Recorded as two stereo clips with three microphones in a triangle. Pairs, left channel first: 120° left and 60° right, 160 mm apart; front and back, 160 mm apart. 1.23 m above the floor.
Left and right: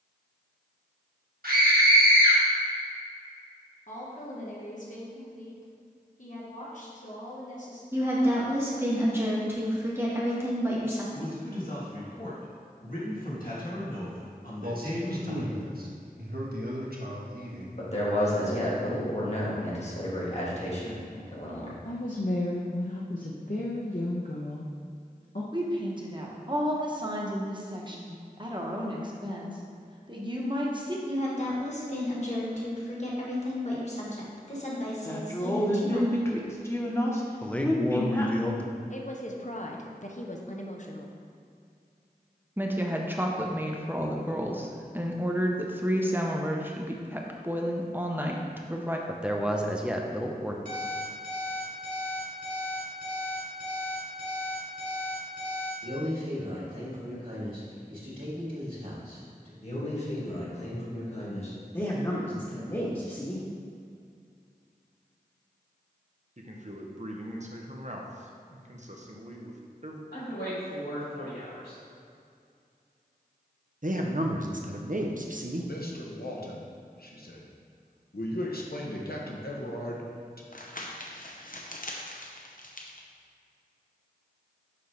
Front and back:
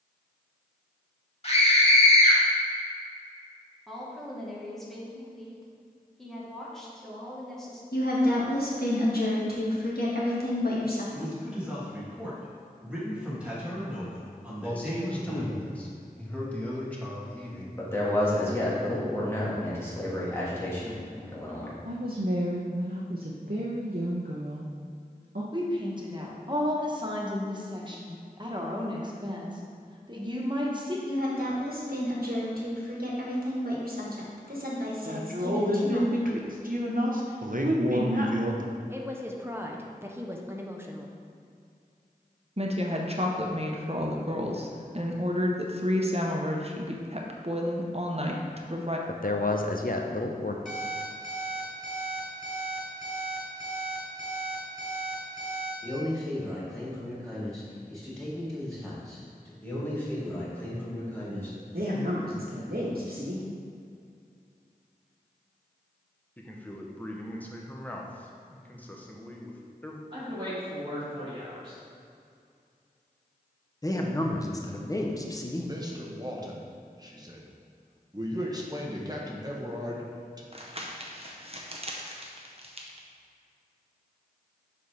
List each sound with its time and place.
1.4 s a scream: 45° right, 2 m
3.9 s a woman speaking: 90° left, 1.3 m
7.9 s a woman speaking: 15° left, 1.5 m
11.1 s a man speaking: 100° left, 2.5 m
14.6 s a man speaking: 80° right, 1.2 m
17.8 s a man speaking: 75° left, 1.7 m
21.9 s a woman speaking: 155° left, 0.7 m
25.5 s a woman speaking: 120° right, 1.0 m
31.1 s a woman speaking: 165° left, 1.5 m
35.0 s a woman speaking: 165° right, 1.0 m
37.4 s a man speaking: 160° right, 0.7 m
38.9 s a woman speaking: 110° left, 0.7 m
42.6 s a woman speaking: 135° right, 0.6 m
49.1 s a man speaking: 25° left, 0.7 m
50.6 s an alarm clock: 90° right, 2.5 m
55.8 s a man speaking: 85° right, 1.9 m
59.6 s a man speaking: 75° left, 1.8 m
61.7 s a man speaking: 175° right, 1.1 m
66.4 s a man speaking: 75° right, 0.8 m
70.1 s a man speaking: 125° left, 2.5 m
73.8 s a man speaking: 60° right, 0.7 m
75.7 s a man speaking: 115° left, 1.0 m
80.5 s crumpling: 135° left, 0.7 m